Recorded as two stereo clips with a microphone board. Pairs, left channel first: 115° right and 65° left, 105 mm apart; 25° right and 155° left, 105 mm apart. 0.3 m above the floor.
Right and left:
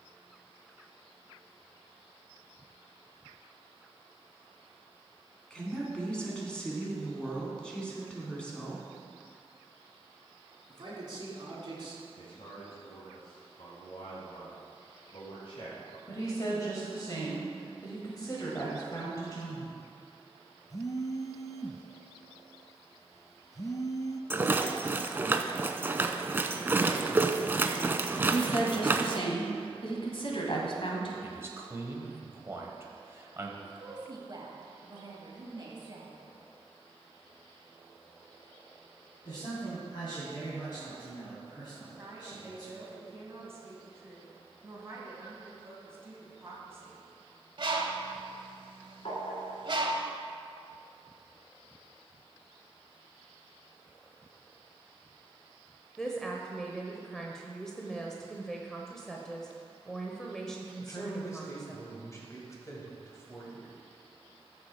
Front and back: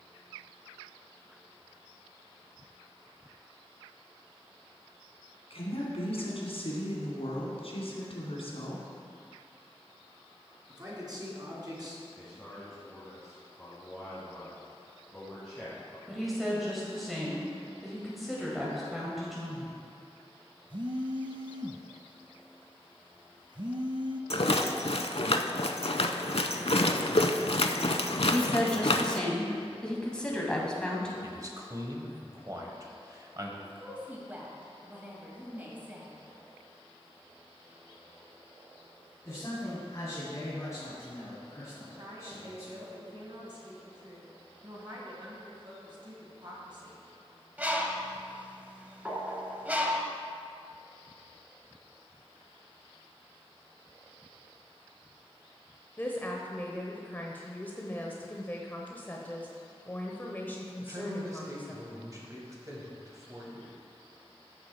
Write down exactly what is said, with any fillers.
Can there be such a city in the world? She said to herself. If I could see objects... They started for us on a while ago, but we're checked. But he said just the same, that he considered I was bound to join him. He said just the same, that he considered I was bound to. It was clean and quiet. I'm... There's something I should very much like to know personally. I should make sure that we cannot speak the truth, nor hide it under the cloak of stupid hypocrisy. This act made it a crime to use the mails to convey contraceptives or information concerning contraceptives. Should be extended to four years.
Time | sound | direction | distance
5.5 | a woman speaking | 30° right | 2 m
10.7 | a man speaking | 105° left | 2.5 m
12.2 | a man speaking | 110° right | 2.0 m
16.1 | a woman speaking | 115° right | 1.7 m
20.7 | a phone buzzing | 165° right | 0.7 m
24.3 | a rattle | straight ahead | 0.5 m
28.2 | a woman speaking | 105° right | 1.6 m
31.2 | a man speaking | 120° left | 1.2 m
33.6 | a woman speaking | 90° left | 1.6 m
39.2 | a man speaking | 80° right | 2 m
42.0 | a woman speaking | 130° left | 2.5 m
47.6 | a bird | 85° left | 0.7 m
49.0 | tapping | 125° right | 1.7 m
56.0 | a woman speaking | 35° right | 0.8 m
60.8 | a man speaking | 160° right | 2.0 m